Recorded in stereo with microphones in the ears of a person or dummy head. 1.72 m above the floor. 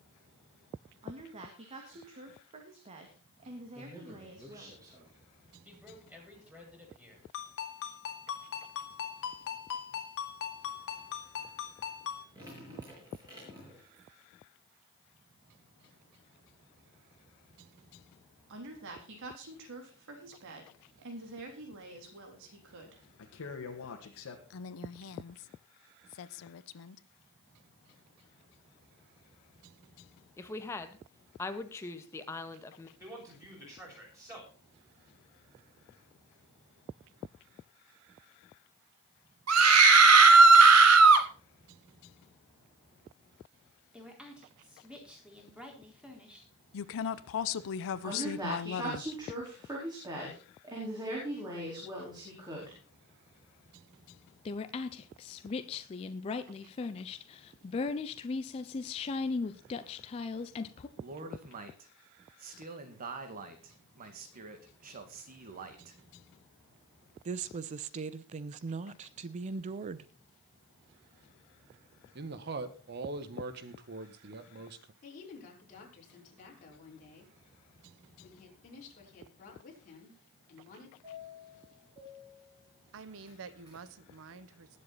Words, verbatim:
Under that, he got some turf for his bed, and there he lay as well. He broke every thread that appeared. Under that, he got some turf for his bed, and there he lay as well as he could. I carry a watch, except... I'm in your hands, said Sir Richmond. If we had, I would choose the island of... They want to view the treasure itself. They were attics, richly and brightly furnished. You cannot possibly have received my letter. He got some turf for his bed, and there he lay as well as he could. There were attics, richly and brightly furnished, burnished recesses shining with Dutch tiles, and po- Lord of might, still in thy light, my spirit shall see light. This was a state of things not to be endured. In the hut, all is marching towards the utmost. They even got the doctor some tobacco one day. When he had finished what he had brought with him, and wanted... I mean that you mustn't mind her...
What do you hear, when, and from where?
1.0 s a woman speaking: 30° right (ahead or behind), 2 m
3.7 s a man speaking: 15° right (ahead or behind), 3.5 m
5.7 s a man speaking: 10° right (ahead or behind), 8 m
7.3 s a ringtone: 60° left (ahead or behind), 2.0 m
12.3 s dripping: 20° right (ahead or behind), 7 m
18.5 s a woman speaking: 60° right (ahead or behind), 3.5 m
23.2 s a man speaking: 70° left (ahead or behind), 1.9 m
24.5 s a woman speaking: 70° left (ahead or behind), 1.0 m
30.4 s a woman speaking: 15° left (ahead or behind), 1.6 m
33.0 s a man speaking: 15° right (ahead or behind), 7.5 m
39.5 s a scream: 85° right, 2.0 m
43.9 s a woman speaking: 5° right (ahead or behind), 4 m
46.7 s a woman speaking: 60° left (ahead or behind), 0.9 m
48.0 s a woman speaking: 20° right (ahead or behind), 5 m
54.5 s a woman speaking: 30° left (ahead or behind), 0.9 m
61.0 s a man speaking: 45° right (ahead or behind), 2.5 m
67.2 s a woman speaking: 40° right (ahead or behind), 0.8 m
72.2 s a man speaking: 55° right (ahead or behind), 1.7 m
75.0 s a woman speaking: 40° left (ahead or behind), 5.5 m
81.0 s a chime: 30° right (ahead or behind), 6.5 m
82.9 s a woman speaking: 70° right (ahead or behind), 1.2 m